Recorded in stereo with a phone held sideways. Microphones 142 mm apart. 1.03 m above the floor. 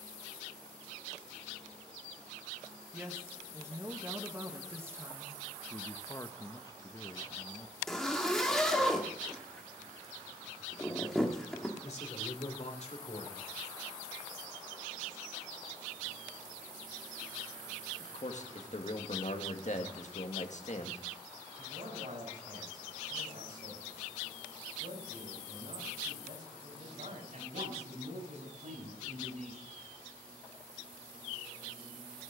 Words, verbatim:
Yes, there's no doubt about it this time. It will be far too much to do. This is a LibriVox recording. Of course, if the real Bernard were dead, his will might stand. And once the movement into the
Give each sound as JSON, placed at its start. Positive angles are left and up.
{"t": 2.9, "sound": "a woman speaking", "side_deg": -15, "distance_m": 1.5}
{"t": 5.7, "sound": "a man speaking", "side_deg": 25, "distance_m": 0.8}
{"t": 7.9, "sound": "a zipper", "side_deg": 5, "distance_m": 1.6}
{"t": 11.8, "sound": "a man speaking", "side_deg": 50, "distance_m": 2.5}
{"t": 18.0, "sound": "a man speaking", "side_deg": 55, "distance_m": 1.6}
{"t": 21.6, "sound": "a man speaking", "side_deg": -70, "distance_m": 4.5}
{"t": 27.3, "sound": "a man speaking", "side_deg": -60, "distance_m": 7.5}